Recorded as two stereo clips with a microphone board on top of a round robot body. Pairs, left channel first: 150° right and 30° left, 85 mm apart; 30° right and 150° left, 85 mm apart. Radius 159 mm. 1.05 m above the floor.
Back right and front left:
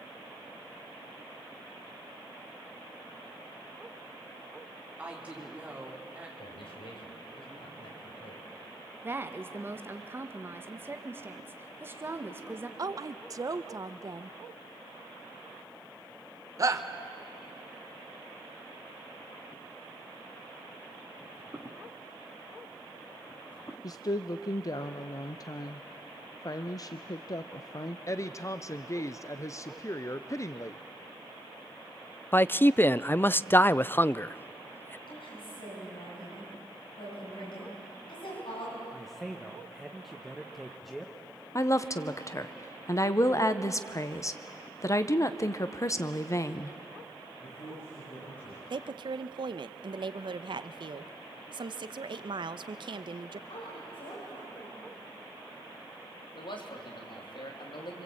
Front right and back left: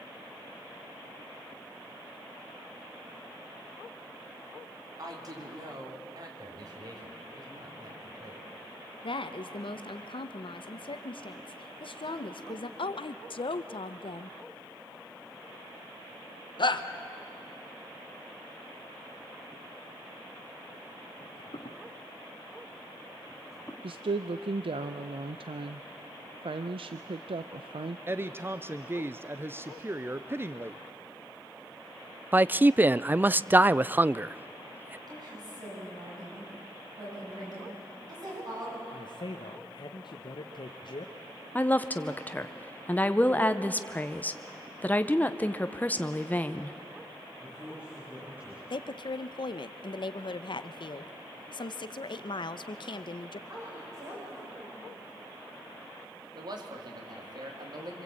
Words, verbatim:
I didn't know. That is the most uncompromising circumstance. The strongest presumpt. Oh, I dote on them. Ah! She stood looking down a long time. Finally, she picked up a fine... Eddie Thompson gazed at his superior pityingly. If I keep in, I must die with hunger. I love to look at her, and I will add this praise, that I do not think her personally vain. They procured employment in the neighborhood of Hattonfield, some six or eight miles from Camden, New Jersey. It was for him to have fair and malignant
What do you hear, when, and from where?
5.0 s a woman speaking: 105° left, 3.5 m
6.4 s a man speaking: 170° right, 4.5 m
9.0 s a woman speaking: 35° right, 1.4 m
12.8 s a woman speaking: 20° right, 0.8 m
16.6 s a shout: 15° right, 1.4 m
21.2 s footsteps: 35° right, 1.7 m; by 24.1 s 140° right, 1.0 m
23.8 s a woman speaking: 165° left, 0.6 m
28.1 s a woman speaking: 165° right, 0.8 m
32.3 s a man speaking: 175° right, 0.5 m
35.1 s a woman speaking: 170° right, 8.5 m
38.9 s a man speaking: 60° right, 1.0 m
41.5 s a woman speaking: 100° right, 0.9 m
47.4 s a man speaking: 140° right, 9.5 m
48.7 s a woman speaking: straight ahead, 0.8 m
53.5 s a woman speaking: 155° right, 6 m
56.4 s a man speaking: 175° right, 3 m